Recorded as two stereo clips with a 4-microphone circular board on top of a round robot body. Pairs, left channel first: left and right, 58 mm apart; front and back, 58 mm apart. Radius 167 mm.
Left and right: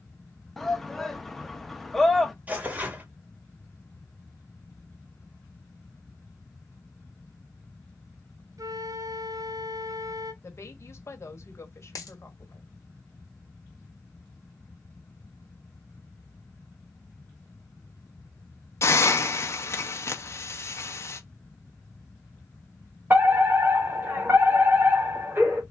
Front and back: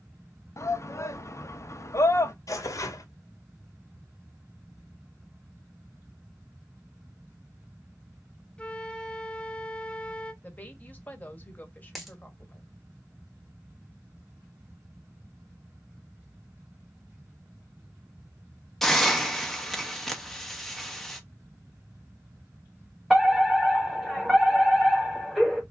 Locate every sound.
0.6 s a shout: 5° left, 0.9 m
2.5 s tearing paper: 25° right, 0.9 m
8.6 s a flute: 75° right, 0.5 m
10.4 s a woman speaking: 55° left, 1.4 m
11.9 s a dropped coin: 90° left, 1.2 m
18.8 s a hiss: 80° left, 1.1 m
23.1 s a fire alarm: 95° right, 1.7 m